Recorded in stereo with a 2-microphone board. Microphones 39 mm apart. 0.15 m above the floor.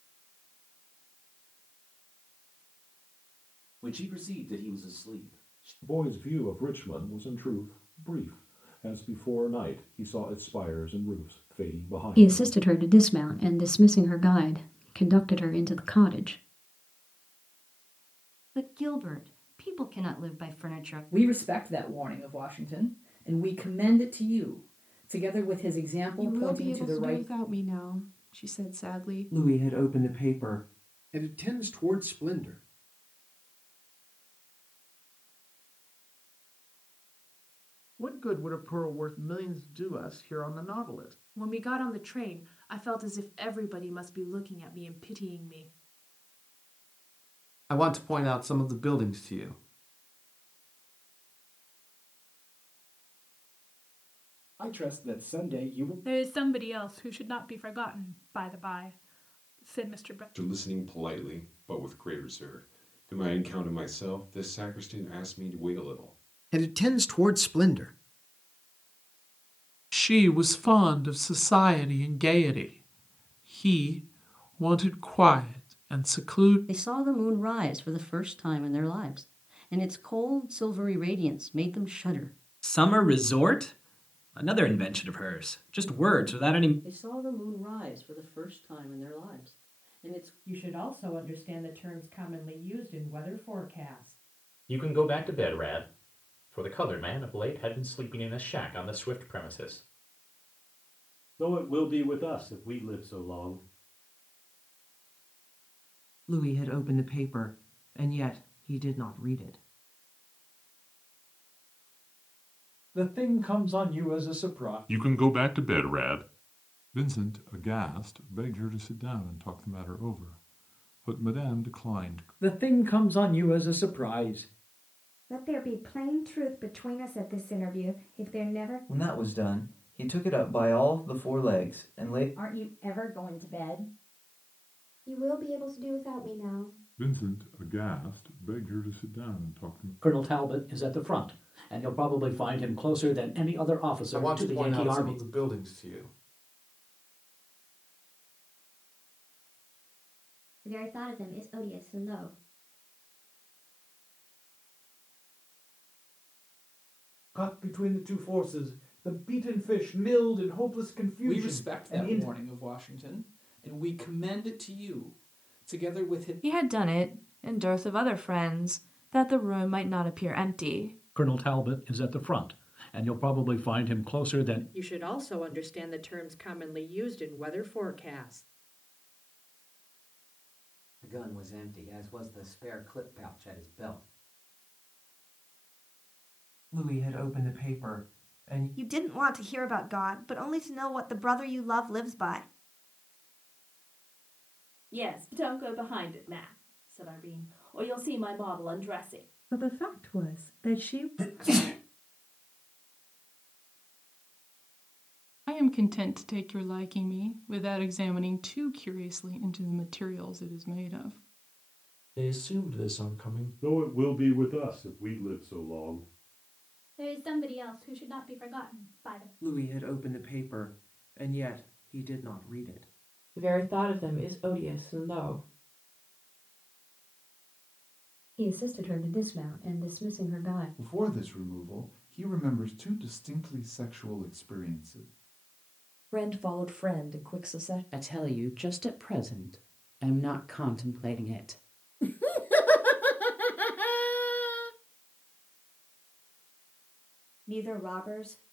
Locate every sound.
3.8 s a man speaking: 30° right (ahead or behind), 7.5 m
5.8 s a man speaking: 60° left (ahead or behind), 3 m
12.2 s a woman speaking: 20° left (ahead or behind), 1.7 m
18.6 s a woman speaking: 20° right (ahead or behind), 1.7 m
21.1 s a man speaking: 50° right (ahead or behind), 7 m
26.2 s a woman speaking: 20° left (ahead or behind), 1.6 m
29.3 s a woman speaking: 40° left (ahead or behind), 3 m
31.1 s a man speaking: 50° right (ahead or behind), 3.5 m
38.0 s a man speaking: 25° left (ahead or behind), 1.2 m
41.4 s a woman speaking: 5° right (ahead or behind), 2 m
47.7 s a man speaking: 5° left (ahead or behind), 1.4 m
54.6 s a man speaking: 40° right (ahead or behind), 4.5 m
56.0 s a woman speaking: centre (ahead or behind), 1.3 m
60.4 s a man speaking: centre (ahead or behind), 5 m
66.5 s a man speaking: centre (ahead or behind), 1.3 m
69.9 s a woman speaking: centre (ahead or behind), 1.2 m
76.7 s a woman speaking: 25° right (ahead or behind), 1.3 m
82.6 s a man speaking: 20° left (ahead or behind), 1.7 m
86.8 s a woman speaking: 35° right (ahead or behind), 5.5 m
90.5 s a woman speaking: 55° right (ahead or behind), 4 m
94.7 s a man speaking: 35° left (ahead or behind), 4.5 m
101.4 s a man speaking: 25° left (ahead or behind), 4.5 m
106.3 s a woman speaking: 30° left (ahead or behind), 1.3 m
113.0 s a man speaking: 30° right (ahead or behind), 5 m
114.9 s a man speaking: 20° right (ahead or behind), 1.4 m
116.9 s a man speaking: 5° left (ahead or behind), 1.3 m
122.4 s a man speaking: 55° left (ahead or behind), 3 m
125.3 s a woman speaking: 10° left (ahead or behind), 2.5 m
128.9 s a man speaking: 50° left (ahead or behind), 4.5 m
132.4 s a woman speaking: 60° left (ahead or behind), 2.5 m
135.1 s a woman speaking: 5° left (ahead or behind), 6 m
137.0 s a man speaking: 50° left (ahead or behind), 1.7 m
140.0 s a man speaking: 20° right (ahead or behind), 6 m
144.1 s a man speaking: 5° left (ahead or behind), 6 m
150.7 s a woman speaking: 35° right (ahead or behind), 3.5 m
157.3 s a man speaking: 5° left (ahead or behind), 4.5 m
161.2 s a man speaking: centre (ahead or behind), 4.5 m
166.4 s a woman speaking: 20° right (ahead or behind), 1.2 m
171.2 s a man speaking: 35° left (ahead or behind), 1.5 m
174.7 s a woman speaking: 5° left (ahead or behind), 2.5 m
181.0 s a man speaking: 15° right (ahead or behind), 9 m
186.7 s a woman speaking: 45° right (ahead or behind), 8 m
188.8 s a woman speaking: 10° right (ahead or behind), 1.3 m
194.9 s a woman speaking: 45° right (ahead or behind), 4 m
199.5 s a woman speaking: 55° left (ahead or behind), 1.8 m
201.2 s a sneeze: 15° right (ahead or behind), 7 m
205.5 s a woman speaking: 15° right (ahead or behind), 1.1 m
212.2 s a man speaking: 15° left (ahead or behind), 5.5 m
213.6 s a man speaking: 15° right (ahead or behind), 3 m
217.0 s a woman speaking: 15° right (ahead or behind), 5.5 m
219.4 s a woman speaking: 55° left (ahead or behind), 3 m
223.4 s a woman speaking: 50° right (ahead or behind), 8 m
228.4 s a woman speaking: 50° right (ahead or behind), 5.5 m
230.8 s a man speaking: 10° right (ahead or behind), 5 m
236.1 s a woman speaking: 20° right (ahead or behind), 3 m
237.9 s a woman speaking: 5° right (ahead or behind), 3 m
242.0 s laughter: 50° left (ahead or behind), 2 m
247.5 s a woman speaking: 20° left (ahead or behind), 5 m